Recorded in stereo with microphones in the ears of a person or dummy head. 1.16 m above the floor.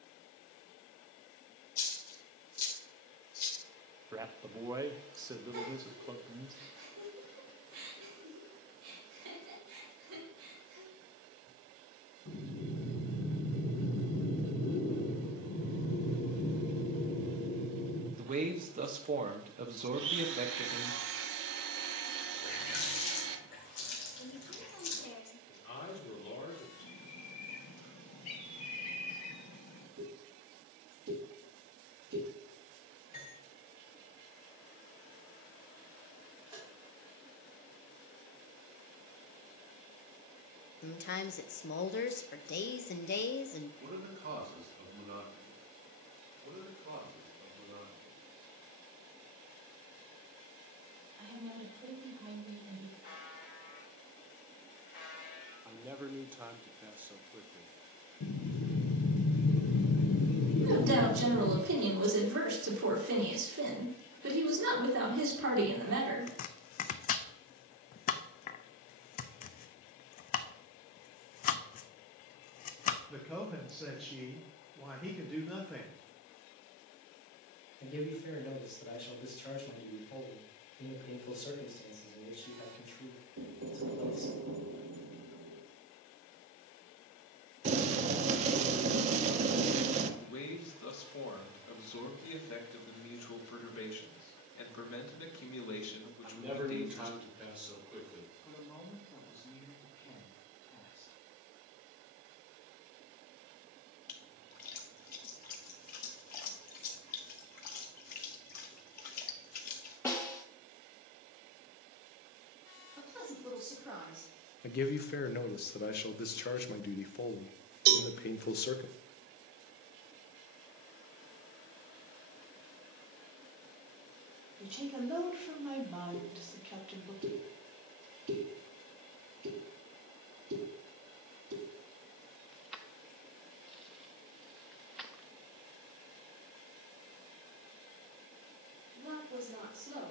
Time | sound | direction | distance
1.8 | a dropped coin | 40° left (ahead or behind) | 1.9 m
4.1 | a man speaking | 10° right (ahead or behind) | 0.8 m
5.5 | a giggle | 70° right (ahead or behind) | 4 m
12.2 | breathing | 80° left | 2.5 m
18.2 | a man speaking | 35° right (ahead or behind) | 0.9 m
19.9 | a blender | 70° right (ahead or behind) | 1.0 m
22.4 | a running tap | 65° left (ahead or behind) | 2.5 m
24.2 | a woman speaking | 70° left (ahead or behind) | 2.5 m
25.5 | a man speaking | 60° left (ahead or behind) | 2.5 m
26.8 | a bird | 80° left | 1.6 m
30.0 | a pop | 55° right (ahead or behind) | 3.5 m
33.1 | cutlery clinking | 45° left (ahead or behind) | 3.5 m
36.5 | tapping | 10° right (ahead or behind) | 2.5 m
40.8 | a woman speaking | 55° left (ahead or behind) | 0.7 m
43.8 | a man speaking | 45° right (ahead or behind) | 1.9 m
46.4 | a man speaking | 45° right (ahead or behind) | 5 m
51.2 | a woman speaking | 15° right (ahead or behind) | 4.5 m
53.0 | a buzzer | 60° left (ahead or behind) | 4 m
55.6 | a man speaking | 5° right (ahead or behind) | 0.5 m
58.2 | breathing | 80° left | 0.8 m
60.6 | a woman speaking | 70° right (ahead or behind) | 3 m
66.3 | chopping | 45° left (ahead or behind) | 0.5 m
73.1 | a man speaking | 5° left (ahead or behind) | 1.2 m
77.8 | a man speaking | 50° left (ahead or behind) | 3.5 m
83.4 | knocking | 70° right (ahead or behind) | 1.1 m
87.7 | boiling | 40° right (ahead or behind) | 0.9 m
90.2 | a man speaking | 75° left (ahead or behind) | 1.8 m
96.2 | a man speaking | centre (ahead or behind) | 4 m
98.5 | a man speaking | 15° left (ahead or behind) | 1.9 m
104.1 | a splash | 45° left (ahead or behind) | 1.5 m
110.0 | a snare drum | 10° left (ahead or behind) | 1.0 m
113.0 | a woman speaking | 5° right (ahead or behind) | 2.5 m
114.6 | a man speaking | 50° left (ahead or behind) | 0.7 m
117.9 | a cowbell | 55° right (ahead or behind) | 1.1 m
124.6 | a woman speaking | centre (ahead or behind) | 3.5 m
126.1 | a pop | 60° right (ahead or behind) | 2.5 m
132.5 | keys jangling | 5° right (ahead or behind) | 0.7 m
138.9 | a woman speaking | 35° right (ahead or behind) | 3 m